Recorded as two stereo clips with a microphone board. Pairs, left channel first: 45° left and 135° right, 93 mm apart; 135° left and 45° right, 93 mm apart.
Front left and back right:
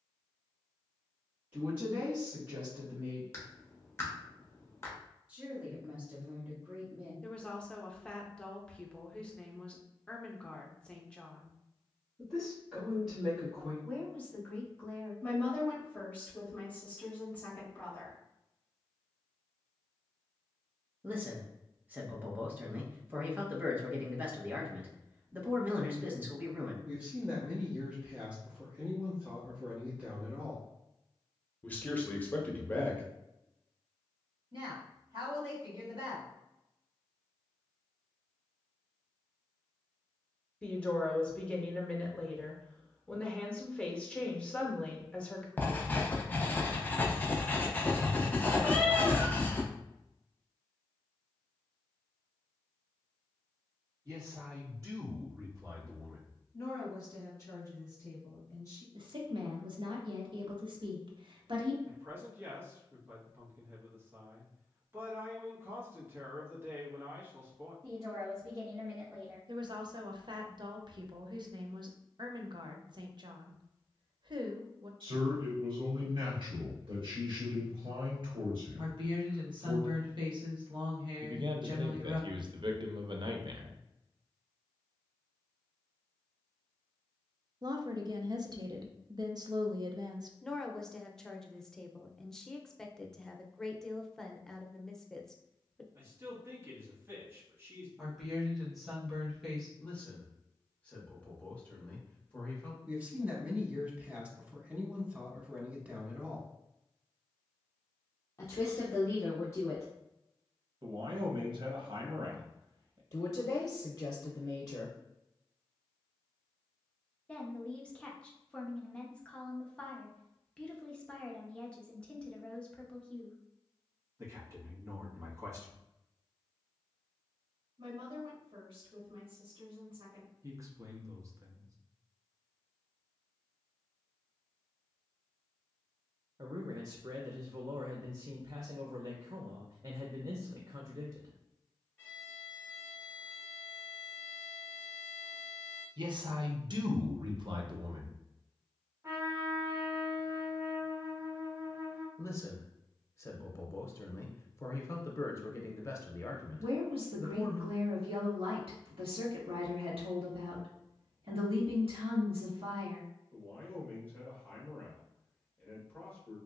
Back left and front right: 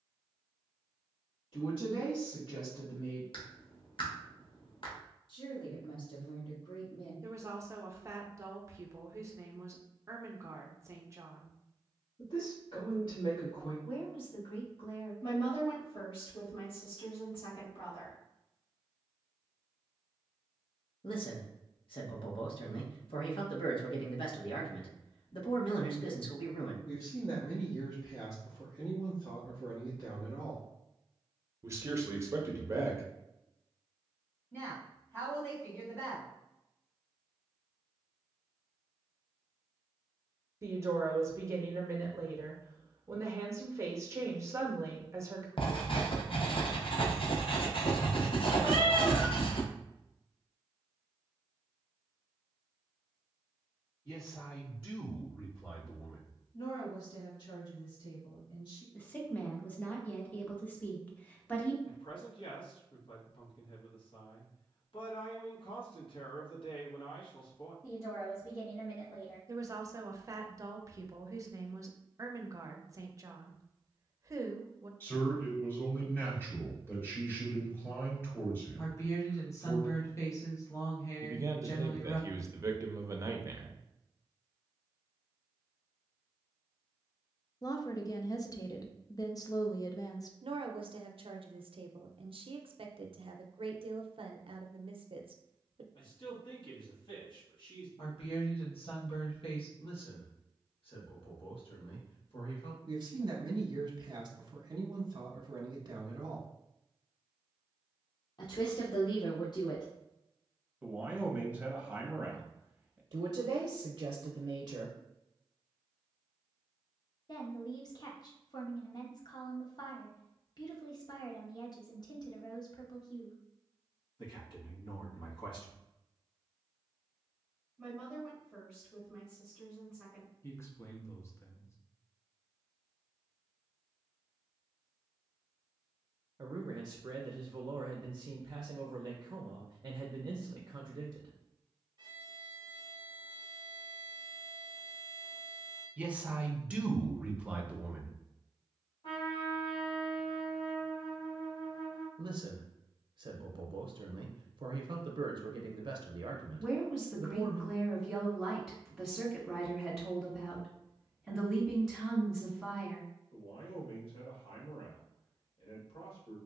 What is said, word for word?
"Do one today," suggested the maid. Surely it must have learned a great many. There was also a fat, dull pupil whose name was Ermengarde Saint John. "Is this going to make a quite—" Where was the great glare? My mother went first with my sisters and second brother. "Listen," said Popopo sternly, for he felt the birds were getting the best of the argument. "The poor milliner's business will be ruined. We have seen that many years passed before anyone thought of running it down at all. We scarcely expected you back. Now, how will they figure the battle?" Theodora was beginning a minute later, when the handsome face changed suddenly as her... "Yes, I do," replied the woman. Nora was to have charge of this table, and she... The sick man was not yet able to speak, but he... "At present, yes," replied the Pumpkinhead with a sigh. "But I am in constant terror of the day when I shall spoil—" Theodora was beginning a minute later. There was also a fat, dull pupil whose name was Ermengarde Saint John, who... Sir, it was only natural that she should incline towards him. Our bearded and sunburned for... faces, long hair, he began to generally think that rough... he was the victim of a nightmare. Lawford again hesitated, then slowly advanced. Nora was to have charge of this table, and she expected to have a great deal of fun out of the misfits. But I still think it is a fish, but she's... Our bearded and sunburned face... Listen, said Popopo sternly, for he felt... We have seen that many years passed before anyone thought of running it down at all. A twist of the lever would do it. The Wyomings had a high morale. "Do it today," suggested the Major. Then the leaves catch, forming an immense column of fire, beautifully spired on the edges and tinted a rose-purple hue. The captain ignored my question. My mother went first with my sisters and second. He explained those things. A rumor had spread that his volor had been seen passing over Lake Como and had been instantly contradicted. "Yes, I do," replied the woman. "Listen," said Popopo sternly, for he felt the birds were getting the best of the argument. Where was the, the great glare of yellow light that the circuit rider had told about, and the leaping tongues of fire? The Wyomings had a high morale and had prospered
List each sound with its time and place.
1.5 s a woman speaking: 155° left, 1.8 m
3.3 s a clap: 110° left, 0.9 m
5.3 s a woman speaking: 150° left, 1.3 m
7.2 s a woman speaking: 20° right, 0.6 m
12.2 s a woman speaking: 140° left, 1.8 m
13.8 s a woman speaking: 120° left, 1.5 m
15.2 s a woman speaking: 120° left, 1.7 m
21.0 s a man speaking: 155° left, 1.0 m
26.9 s a man speaking: 155° left, 0.9 m
31.6 s a man speaking: 10° right, 0.7 m
34.5 s a woman speaking: 155° right, 2.0 m
40.6 s a woman speaking: 20° right, 0.7 m
45.6 s writing: 115° left, 0.6 m
48.6 s a cat meowing: 115° left, 1.8 m
54.0 s a man speaking: 165° left, 1.8 m
56.5 s a woman speaking: 100° left, 1.6 m
58.9 s a woman speaking: 155° right, 0.9 m
61.9 s a man speaking: 160° left, 1.2 m
67.8 s a woman speaking: 170° left, 1.8 m
69.5 s a woman speaking: 100° right, 0.6 m
75.0 s a man speaking: 160° right, 1.8 m
78.8 s a woman speaking: 170° right, 1.0 m
81.2 s a man speaking: 100° right, 0.5 m
87.6 s a woman speaking: 175° right, 0.5 m
90.4 s a woman speaking: 40° right, 0.5 m
96.0 s a man speaking: 165° left, 1.4 m
98.0 s a woman speaking: 135° left, 1.1 m
99.8 s a man speaking: 120° left, 1.5 m
102.9 s a man speaking: 60° right, 0.8 m
108.4 s a woman speaking: 100° left, 0.6 m
110.8 s a man speaking: 115° right, 0.9 m
113.1 s a woman speaking: 10° right, 0.6 m
117.3 s a woman speaking: 120° left, 0.8 m
124.2 s a man speaking: 170° left, 1.2 m
127.8 s a woman speaking: 140° right, 1.4 m
130.4 s a man speaking: 175° right, 0.7 m
136.4 s a man speaking: 100° right, 0.5 m
142.0 s a violin: 25° right, 0.8 m
146.0 s a man speaking: 120° right, 0.7 m
149.0 s a trumpet: 160° left, 1.1 m
152.2 s a man speaking: 15° right, 0.6 m
156.6 s a woman speaking: 135° right, 1.8 m
163.3 s a man speaking: 115° left, 1.5 m